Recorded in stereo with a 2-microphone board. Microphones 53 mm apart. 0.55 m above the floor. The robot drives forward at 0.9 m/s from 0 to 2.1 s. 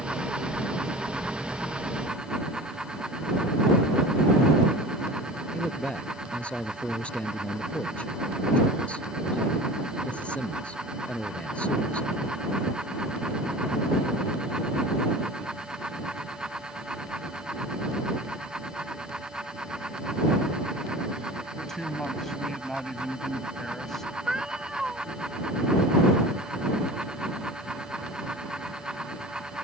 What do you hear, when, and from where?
5.5 s a man speaking: 20° left (ahead or behind)
21.6 s a man speaking: 10° left (ahead or behind)
24.3 s a cat meowing: 15° right (ahead or behind)